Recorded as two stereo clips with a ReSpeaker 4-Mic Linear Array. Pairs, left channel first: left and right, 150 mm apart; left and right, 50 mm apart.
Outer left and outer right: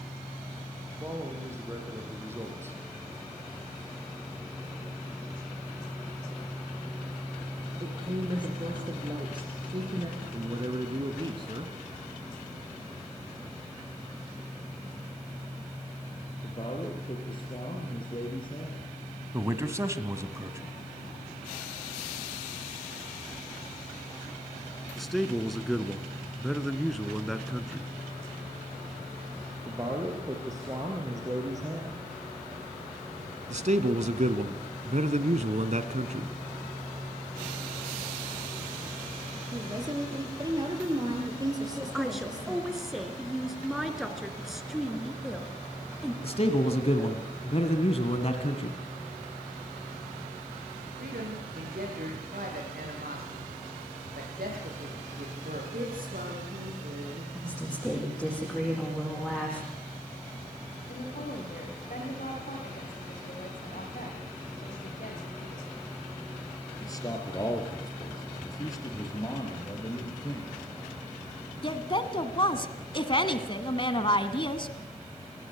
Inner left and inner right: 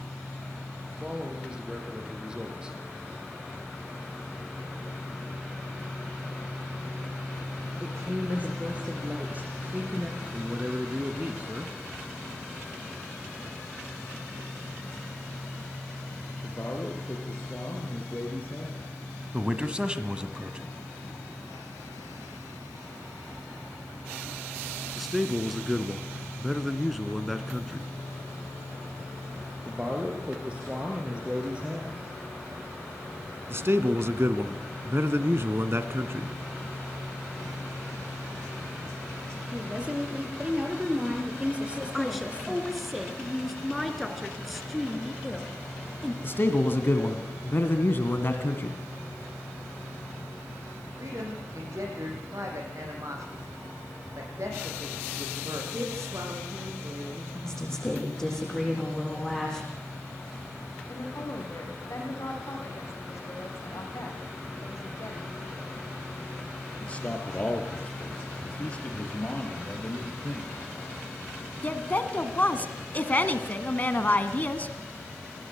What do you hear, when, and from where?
0.9 s a man speaking: 15° right (ahead or behind), 6.5 m
7.8 s a woman speaking: 30° right (ahead or behind), 4 m
10.2 s a man speaking: 35° right (ahead or behind), 1.9 m
16.4 s a man speaking: 35° left (ahead or behind), 4 m
19.3 s a man speaking: 20° right (ahead or behind), 1.4 m
25.0 s a man speaking: centre (ahead or behind), 1.9 m
29.6 s a man speaking: 25° right (ahead or behind), 4 m
33.5 s a man speaking: 55° right (ahead or behind), 1.6 m
39.5 s a woman speaking: 25° right (ahead or behind), 5 m
41.8 s a woman speaking: centre (ahead or behind), 3 m
46.2 s a man speaking: 45° left (ahead or behind), 2 m
51.0 s a man speaking: 80° right, 8 m
55.7 s a woman speaking: 70° right (ahead or behind), 10 m
57.3 s a woman speaking: centre (ahead or behind), 9 m
60.9 s a woman speaking: 65° left (ahead or behind), 9 m
66.8 s a man speaking: 25° left (ahead or behind), 5 m
71.6 s a woman speaking: 35° left (ahead or behind), 1.6 m